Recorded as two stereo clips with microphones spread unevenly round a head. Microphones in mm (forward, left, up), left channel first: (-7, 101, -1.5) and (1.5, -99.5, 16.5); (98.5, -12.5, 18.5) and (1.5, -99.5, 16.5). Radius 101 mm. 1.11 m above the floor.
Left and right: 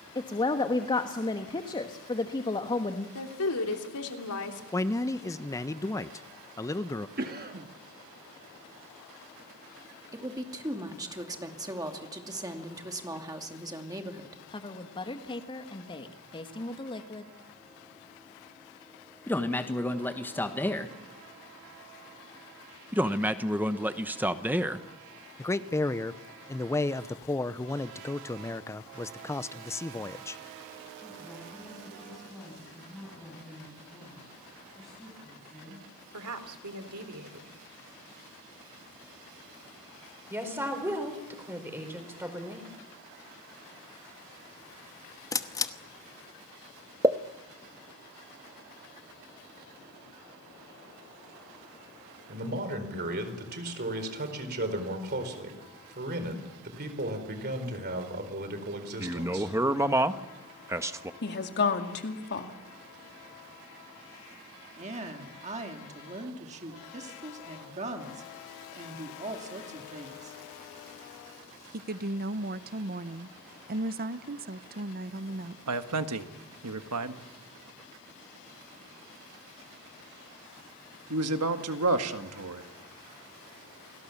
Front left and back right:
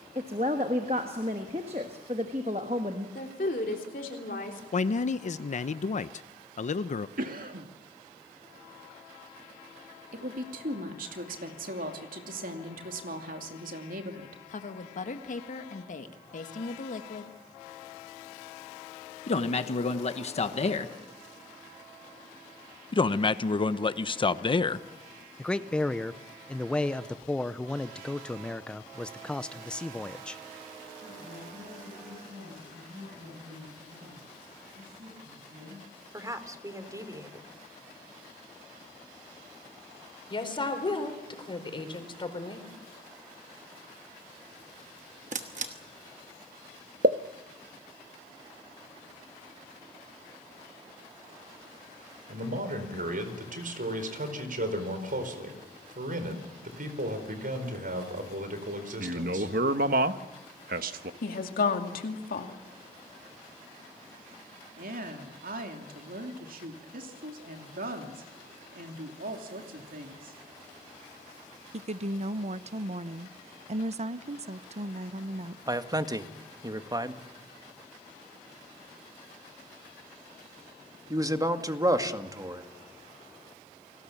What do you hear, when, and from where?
0.1 s a woman speaking: 160° left, 1.2 m
3.1 s a woman speaking: 85° left, 3 m
4.7 s a man speaking: 20° left, 0.8 m
7.2 s a cough: 135° right, 1.6 m
10.1 s a woman speaking: 160° right, 2.5 m
14.5 s a woman speaking: 30° left, 1.9 m
19.3 s a man speaking: 15° left, 1.4 m
22.9 s a man speaking: 5° right, 1.0 m
25.4 s a man speaking: 115° left, 0.7 m
31.0 s a woman speaking: straight behind, 7.5 m
36.1 s a woman speaking: 75° right, 3 m
40.3 s a woman speaking: 10° right, 4.5 m
45.3 s a camera shutter: 165° left, 1.1 m
47.0 s a pop: 160° right, 0.7 m
52.3 s a man speaking: 130° right, 4.5 m
59.0 s a man speaking: 165° right, 1.1 m
61.2 s a woman speaking: 55° left, 2 m
64.8 s a woman speaking: 145° right, 2.5 m
71.7 s a woman speaking: 125° right, 0.8 m
75.7 s a man speaking: 75° right, 1.5 m
81.1 s a man speaking: 75° right, 2 m